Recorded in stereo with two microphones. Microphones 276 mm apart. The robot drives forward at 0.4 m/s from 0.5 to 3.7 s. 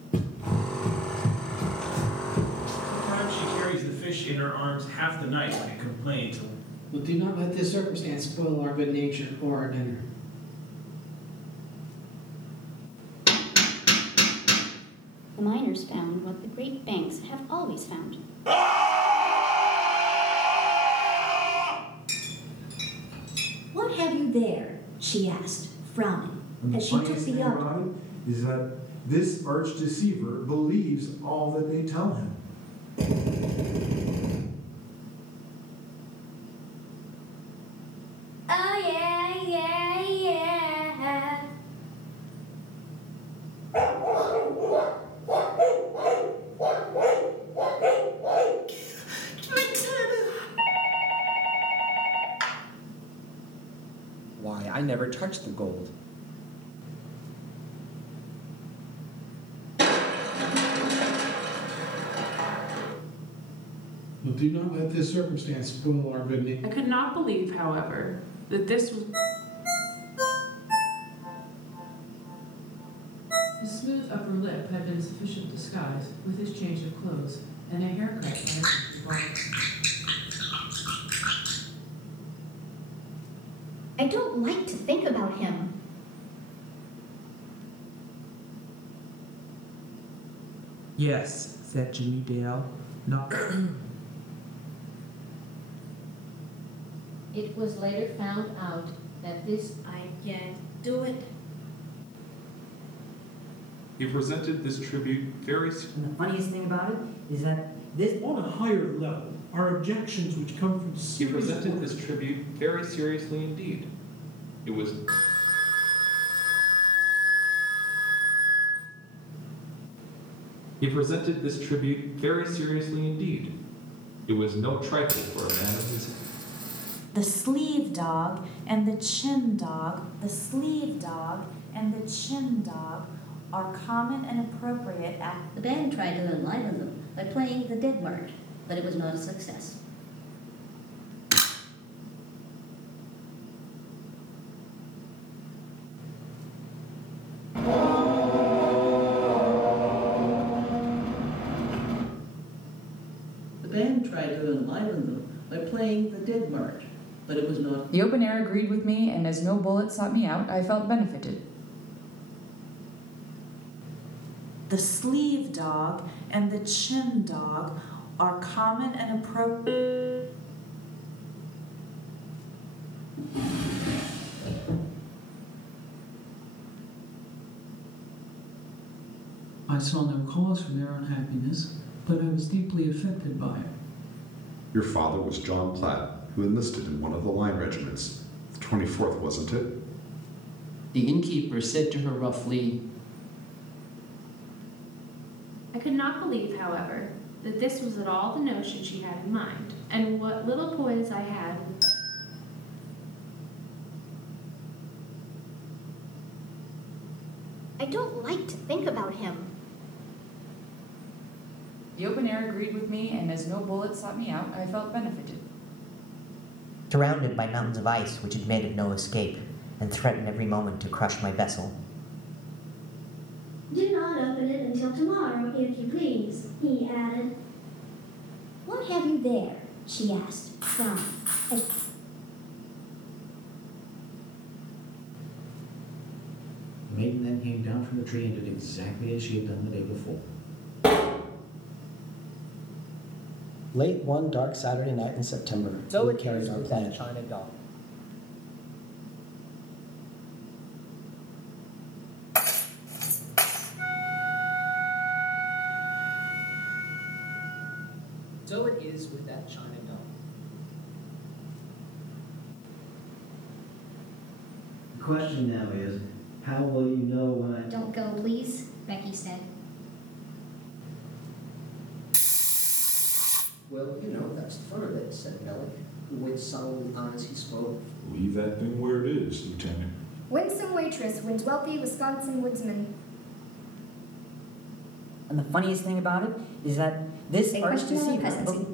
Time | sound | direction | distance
0.1 | running footsteps | 30° left (ahead or behind) | 1.8 m
2.9 | a man speaking | 65° left (ahead or behind) | 6.5 m
5.5 | a pop | 70° left (ahead or behind) | 6.5 m
6.9 | a man speaking | 30° left (ahead or behind) | 5.5 m
13.3 | hammering | 70° left (ahead or behind) | 1.9 m
15.4 | a woman speaking | 20° left (ahead or behind) | 1.1 m
18.5 | a scream | 25° right (ahead or behind) | 1.6 m
22.1 | a clink | 40° left (ahead or behind) | 6 m
23.7 | a woman speaking | 20° right (ahead or behind) | 3 m
26.6 | a man speaking | 70° left (ahead or behind) | 6 m
33.0 | a drill | 55° right (ahead or behind) | 3 m
38.5 | singing | 45° right (ahead or behind) | 4 m
43.7 | a dog barking | 10° left (ahead or behind) | 5 m
48.7 | a sneeze | 45° left (ahead or behind) | 2 m
50.6 | a doorbell | 30° right (ahead or behind) | 3 m
52.4 | a clap | 45° left (ahead or behind) | 2 m
54.4 | a man speaking | 25° right (ahead or behind) | 1.0 m
59.8 | crushing | 40° right (ahead or behind) | 1.1 m
64.2 | a man speaking | 65° left (ahead or behind) | 5.5 m
66.6 | a woman speaking | 55° right (ahead or behind) | 1.7 m
69.1 | a ringtone | 5° right (ahead or behind) | 3.5 m
73.6 | a woman speaking | 75° left (ahead or behind) | 5 m
78.2 | chewing | 75° left (ahead or behind) | 4.5 m
84.0 | a woman speaking | 30° right (ahead or behind) | 1.5 m
91.0 | a woman speaking | 45° right (ahead or behind) | 1.8 m
93.3 | throat clearing | 60° right (ahead or behind) | 2 m
97.3 | a woman speaking | 20° right (ahead or behind) | 1.9 m
99.8 | a woman speaking | 30° left (ahead or behind) | 3 m
104.0 | a man speaking | 35° left (ahead or behind) | 2 m
106.0 | a man speaking | 55° right (ahead or behind) | 2.0 m
108.2 | a man speaking | 25° right (ahead or behind) | 4 m
111.2 | a man speaking | 35° right (ahead or behind) | 3.5 m
115.1 | a flute | 15° right (ahead or behind) | 0.9 m
120.8 | a man speaking | 55° right (ahead or behind) | 1.8 m
125.1 | a dropped coin | 15° right (ahead or behind) | 1.7 m
127.2 | a woman speaking | centre (ahead or behind) | 1.7 m
130.2 | a woman speaking | 10° left (ahead or behind) | 1.7 m
135.6 | a woman speaking | 30° right (ahead or behind) | 1.9 m
141.3 | a camera shutter | 75° right (ahead or behind) | 1.1 m
147.6 | singing | 5° right (ahead or behind) | 4.5 m
153.6 | a woman speaking | 50° right (ahead or behind) | 4 m
157.9 | a woman speaking | 10° left (ahead or behind) | 0.9 m
164.7 | a woman speaking | 50° right (ahead or behind) | 1.6 m
169.7 | a piano | 10° right (ahead or behind) | 0.7 m
173.2 | a drawer | 55° left (ahead or behind) | 4 m
179.7 | a woman speaking | 55° left (ahead or behind) | 2.5 m
184.7 | a man speaking | 45° right (ahead or behind) | 2 m
190.9 | a woman speaking | centre (ahead or behind) | 2.0 m
195.7 | a woman speaking | 50° right (ahead or behind) | 2 m
201.8 | a bell | 70° left (ahead or behind) | 6 m
207.8 | a woman speaking | 10° right (ahead or behind) | 1.0 m
212.0 | a woman speaking | 10° right (ahead or behind) | 1.6 m
216.9 | a man speaking | 15° left (ahead or behind) | 1.0 m
223.7 | a woman speaking | 55° left (ahead or behind) | 6.5 m
228.7 | a woman speaking | 15° left (ahead or behind) | 1.1 m
230.6 | a dropped coin | 50° left (ahead or behind) | 5 m
236.9 | a man speaking | 70° left (ahead or behind) | 5.5 m
240.8 | knocking | 5° right (ahead or behind) | 3.5 m
243.7 | a man speaking | 20° left (ahead or behind) | 0.9 m
245.9 | a man speaking | 5° left (ahead or behind) | 1.0 m
252.3 | keys jangling | 10° left (ahead or behind) | 0.8 m
253.8 | a flute | 70° left (ahead or behind) | 4 m
258.5 | a man speaking | 40° left (ahead or behind) | 1.8 m
264.9 | a man speaking | 65° left (ahead or behind) | 6 m
267.7 | a woman speaking | 40° right (ahead or behind) | 3.5 m
272.1 | a hiss | 15° right (ahead or behind) | 0.5 m
273.7 | a man speaking | 30° left (ahead or behind) | 4.5 m
278.0 | a man speaking | 25° right (ahead or behind) | 4 m
280.3 | a woman speaking | 35° right (ahead or behind) | 2.0 m
285.3 | a man speaking | 20° right (ahead or behind) | 1.2 m
287.5 | a woman speaking | 30° left (ahead or behind) | 2 m